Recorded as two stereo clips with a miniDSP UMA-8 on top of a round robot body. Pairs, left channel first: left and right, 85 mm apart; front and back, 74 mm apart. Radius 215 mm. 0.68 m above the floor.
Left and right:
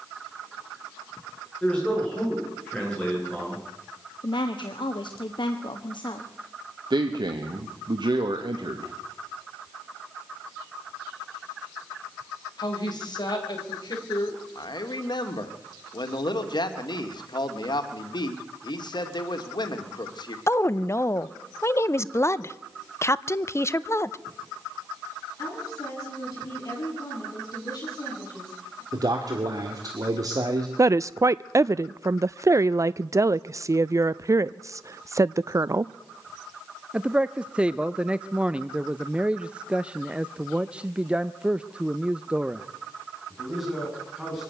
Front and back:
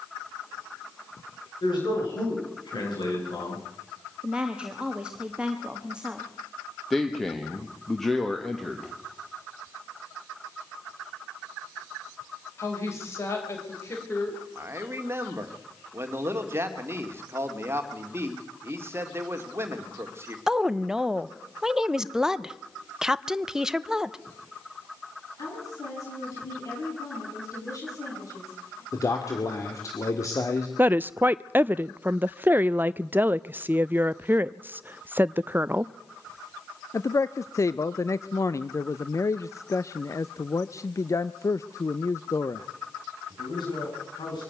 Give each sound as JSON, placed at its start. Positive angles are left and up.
{"t": 1.6, "sound": "a man speaking", "azimuth_deg": 10, "distance_m": 10.0}
{"t": 4.2, "sound": "a woman speaking", "azimuth_deg": 105, "distance_m": 1.7}
{"t": 6.9, "sound": "a man speaking", "azimuth_deg": -85, "distance_m": 1.7}
{"t": 12.6, "sound": "a woman speaking", "azimuth_deg": 50, "distance_m": 4.5}
{"t": 14.6, "sound": "a man speaking", "azimuth_deg": 125, "distance_m": 2.0}
{"t": 20.5, "sound": "a woman speaking", "azimuth_deg": 105, "distance_m": 0.9}
{"t": 25.4, "sound": "a woman speaking", "azimuth_deg": 40, "distance_m": 10.0}
{"t": 28.9, "sound": "a man speaking", "azimuth_deg": -45, "distance_m": 2.0}
{"t": 30.8, "sound": "a woman speaking", "azimuth_deg": -125, "distance_m": 0.5}
{"t": 36.9, "sound": "a man speaking", "azimuth_deg": -20, "distance_m": 0.7}
{"t": 43.3, "sound": "a man speaking", "azimuth_deg": -5, "distance_m": 9.0}